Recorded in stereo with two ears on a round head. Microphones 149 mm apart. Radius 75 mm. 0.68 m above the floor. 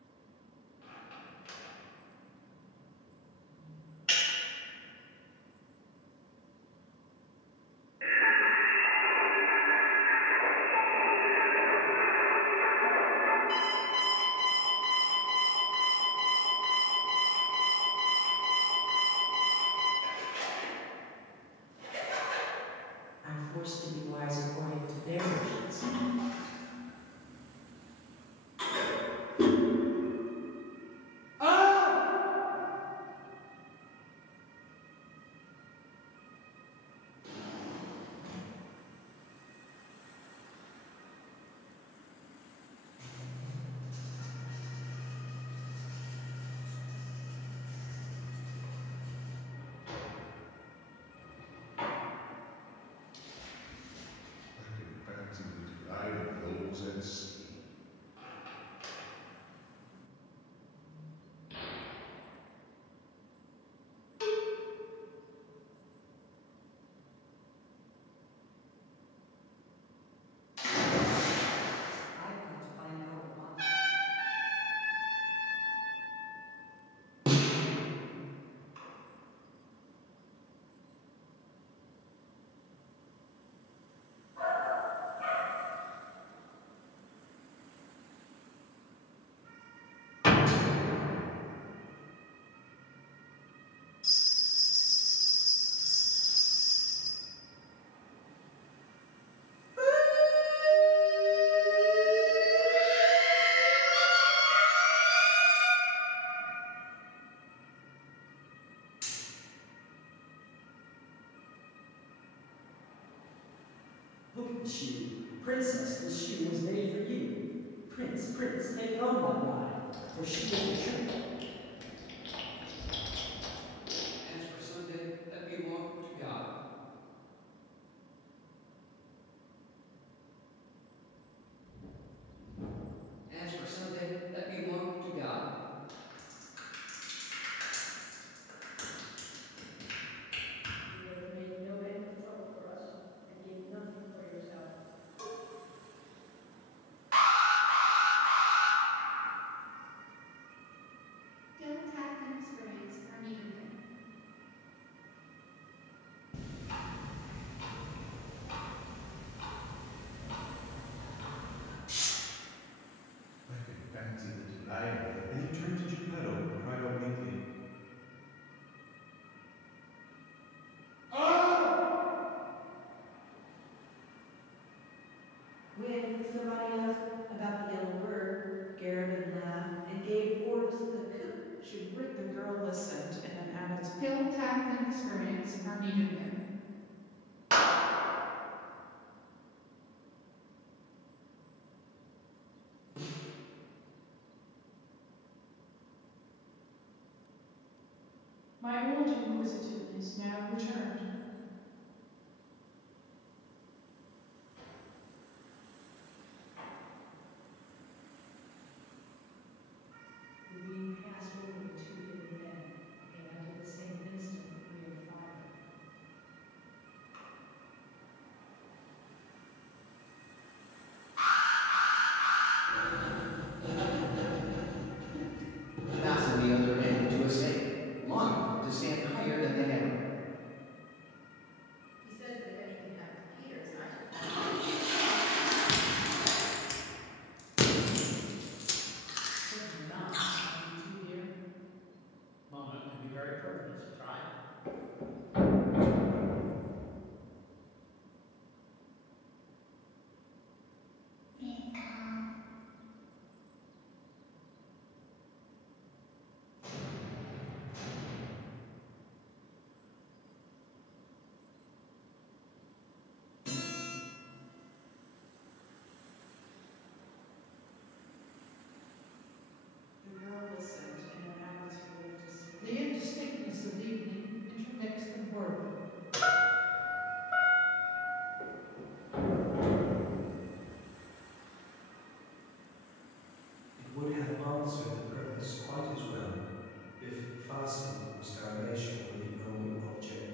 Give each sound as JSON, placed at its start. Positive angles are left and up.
{"t": 0.8, "sound": "a squeak", "side_deg": 65, "distance_m": 1.2}
{"t": 4.1, "sound": "breaking glass", "side_deg": 5, "distance_m": 1.3}
{"t": 8.0, "sound": "singing", "side_deg": -25, "distance_m": 1.0}
{"t": 13.5, "sound": "an alarm clock", "side_deg": -5, "distance_m": 0.8}
{"t": 20.0, "sound": "a zipper", "side_deg": -50, "distance_m": 0.7}
{"t": 23.2, "sound": "a woman speaking", "side_deg": 60, "distance_m": 1.7}
{"t": 25.2, "sound": "a toilet flushing", "side_deg": 0, "distance_m": 1.1}
{"t": 31.4, "sound": "a scream", "side_deg": -15, "distance_m": 0.6}
{"t": 37.2, "sound": "a drawer", "side_deg": -60, "distance_m": 0.5}
{"t": 43.0, "sound": "writing", "side_deg": 15, "distance_m": 0.8}
{"t": 49.5, "sound": "a drawer", "side_deg": 35, "distance_m": 1.0}
{"t": 53.1, "sound": "footsteps", "side_deg": 25, "distance_m": 0.9}
{"t": 54.6, "sound": "a man speaking", "side_deg": 20, "distance_m": 0.6}
{"t": 58.2, "sound": "a squeak", "side_deg": -20, "distance_m": 0.9}
{"t": 61.5, "sound": "a gunshot", "side_deg": 50, "distance_m": 0.7}
{"t": 64.2, "sound": "a cowbell", "side_deg": 50, "distance_m": 0.8}
{"t": 70.6, "sound": "a splash", "side_deg": 45, "distance_m": 0.8}
{"t": 72.1, "sound": "a man speaking", "side_deg": 45, "distance_m": 1.7}
{"t": 73.6, "sound": "a trumpet", "side_deg": -70, "distance_m": 1.3}
{"t": 77.3, "sound": "a snare drum", "side_deg": -25, "distance_m": 0.5}
{"t": 78.8, "sound": "a splash", "side_deg": -50, "distance_m": 1.4}
{"t": 84.3, "sound": "a shout", "side_deg": -50, "distance_m": 1.1}
{"t": 90.2, "sound": "a door slam", "side_deg": 25, "distance_m": 1.6}
{"t": 94.0, "sound": "a bell", "side_deg": 55, "distance_m": 2.0}
{"t": 99.8, "sound": "a scream", "side_deg": -10, "distance_m": 1.3}
{"t": 109.0, "sound": "a dropped coin", "side_deg": 65, "distance_m": 1.6}
{"t": 114.3, "sound": "a man speaking", "side_deg": 25, "distance_m": 0.7}
{"t": 119.9, "sound": "chewing", "side_deg": 75, "distance_m": 0.6}
{"t": 124.2, "sound": "a man speaking", "side_deg": 45, "distance_m": 1.3}
{"t": 131.1, "sound": "breathing", "side_deg": 55, "distance_m": 1.6}
{"t": 133.3, "sound": "a man speaking", "side_deg": 40, "distance_m": 0.9}
{"t": 135.9, "sound": "a crack", "side_deg": 30, "distance_m": 1.3}
{"t": 140.9, "sound": "a woman speaking", "side_deg": 30, "distance_m": 0.9}
{"t": 145.2, "sound": "a bell", "side_deg": 40, "distance_m": 1.0}
{"t": 147.1, "sound": "an alarm", "side_deg": -55, "distance_m": 0.7}
{"t": 151.6, "sound": "a woman speaking", "side_deg": -40, "distance_m": 1.3}
{"t": 156.3, "sound": "ticking", "side_deg": 45, "distance_m": 0.6}
{"t": 161.9, "sound": "tearing paper", "side_deg": 20, "distance_m": 1.7}
{"t": 163.5, "sound": "a man speaking", "side_deg": 20, "distance_m": 0.6}
{"t": 165.3, "sound": "a man speaking", "side_deg": 15, "distance_m": 0.5}
{"t": 171.1, "sound": "a scream", "side_deg": -30, "distance_m": 1.1}
{"t": 175.7, "sound": "a woman speaking", "side_deg": -40, "distance_m": 1.1}
{"t": 182.2, "sound": "a woman speaking", "side_deg": 5, "distance_m": 0.6}
{"t": 184.0, "sound": "a woman speaking", "side_deg": 10, "distance_m": 0.6}
{"t": 187.5, "sound": "a clap", "side_deg": -50, "distance_m": 0.6}
{"t": 193.0, "sound": "a snare drum", "side_deg": -15, "distance_m": 0.7}
{"t": 198.6, "sound": "a woman speaking", "side_deg": -25, "distance_m": 1.4}
{"t": 204.6, "sound": "a drawer", "side_deg": 75, "distance_m": 1.9}
{"t": 210.5, "sound": "a woman speaking", "side_deg": 55, "distance_m": 1.8}
{"t": 217.1, "sound": "a splash", "side_deg": 65, "distance_m": 0.9}
{"t": 221.2, "sound": "an alarm", "side_deg": 65, "distance_m": 2.0}
{"t": 222.7, "sound": "writing", "side_deg": -30, "distance_m": 0.6}
{"t": 226.0, "sound": "a man speaking", "side_deg": 10, "distance_m": 0.7}
{"t": 232.0, "sound": "a woman speaking", "side_deg": 50, "distance_m": 1.7}
{"t": 234.1, "sound": "a toilet flushing", "side_deg": -35, "distance_m": 0.6}
{"t": 235.5, "sound": "chewing", "side_deg": 65, "distance_m": 0.5}
{"t": 239.5, "sound": "a man speaking", "side_deg": 15, "distance_m": 0.7}
{"t": 244.7, "sound": "a thud", "side_deg": 70, "distance_m": 2.0}
{"t": 251.3, "sound": "a child speaking", "side_deg": 70, "distance_m": 1.7}
{"t": 256.6, "sound": "an explosion", "side_deg": 10, "distance_m": 0.9}
{"t": 263.4, "sound": "a guitar", "side_deg": 65, "distance_m": 1.8}
{"t": 270.0, "sound": "a woman speaking", "side_deg": -35, "distance_m": 1.0}
{"t": 272.6, "sound": "a man speaking", "side_deg": 25, "distance_m": 0.9}
{"t": 276.1, "sound": "a chime", "side_deg": 5, "distance_m": 0.6}
{"t": 278.4, "sound": "a thud", "side_deg": 20, "distance_m": 0.8}
{"t": 283.8, "sound": "a man speaking", "side_deg": -25, "distance_m": 1.2}